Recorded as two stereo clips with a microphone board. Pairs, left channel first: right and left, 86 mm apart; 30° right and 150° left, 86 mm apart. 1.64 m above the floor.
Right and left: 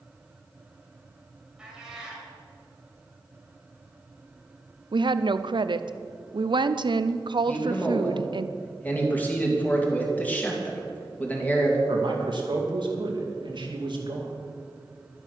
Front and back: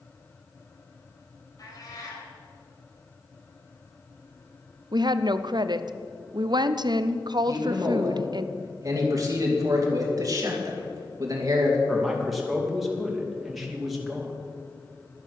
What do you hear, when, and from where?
1.6 s a cat meowing: 10° left, 3 m
4.9 s a woman speaking: 115° left, 0.5 m
7.5 s a man speaking: 160° right, 2.5 m
11.9 s a man speaking: 60° left, 2.5 m